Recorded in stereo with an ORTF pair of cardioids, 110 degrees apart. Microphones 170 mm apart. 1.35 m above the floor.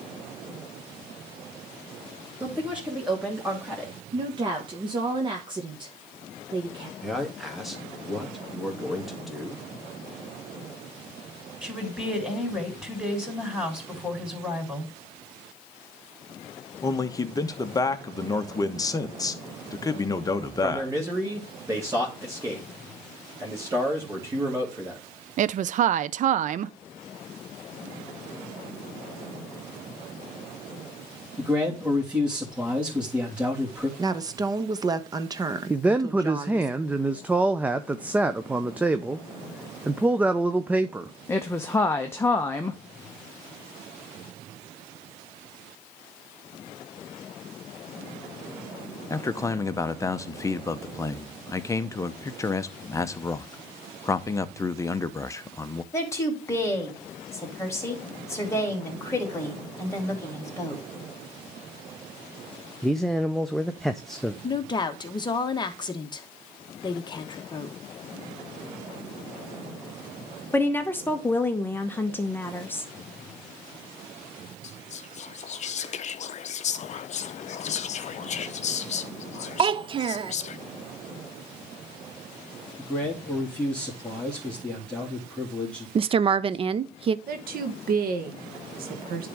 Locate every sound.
2.4 s a woman speaking: 10° right, 2.5 m; by 3.9 s 5° left, 3 m
4.1 s a woman speaking: 25° right, 1.5 m
7.0 s a man speaking: straight ahead, 2.5 m
11.6 s a woman speaking: 5° right, 4 m
16.8 s a man speaking: 20° left, 1.0 m
20.6 s a man speaking: 15° right, 2.5 m
25.4 s a woman speaking: 45° right, 0.5 m
31.4 s a man speaking: 5° right, 3 m
34.0 s a woman speaking: 20° right, 0.9 m
35.7 s a man speaking: 10° right, 0.5 m
41.3 s a woman speaking: 15° left, 0.8 m
49.1 s a man speaking: 20° left, 0.8 m
55.9 s a woman speaking: 15° left, 3 m
62.8 s a man speaking: 5° left, 0.5 m
64.4 s a woman speaking: 25° left, 1.2 m
70.5 s a woman speaking: 15° left, 0.8 m
74.6 s whispering: 45° left, 0.8 m
79.6 s a child speaking: 30° right, 0.5 m
82.8 s a man speaking: 10° left, 2.5 m
86.0 s a woman speaking: 35° right, 0.6 m
87.3 s a woman speaking: 60° right, 1.9 m